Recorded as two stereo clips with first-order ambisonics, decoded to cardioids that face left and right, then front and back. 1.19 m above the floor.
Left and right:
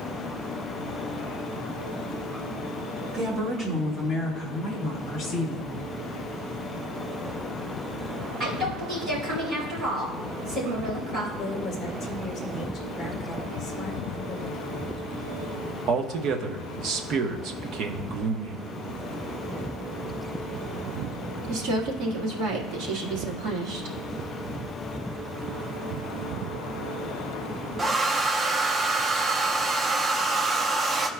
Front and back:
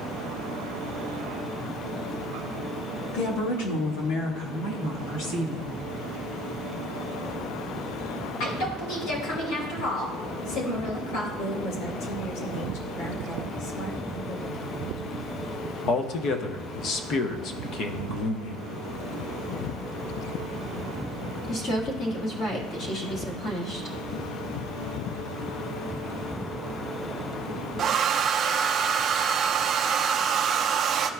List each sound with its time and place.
3.1 s a woman speaking: 25° right, 1.6 m; by 5.7 s 30° left, 3.5 m
8.4 s a woman speaking: 20° right, 3.5 m
11.4 s a woman speaking: 20° left, 1.6 m
15.9 s a man speaking: 45° right, 0.8 m
21.5 s a woman speaking: 55° right, 1.7 m
27.8 s a hair dryer: 150° right, 0.5 m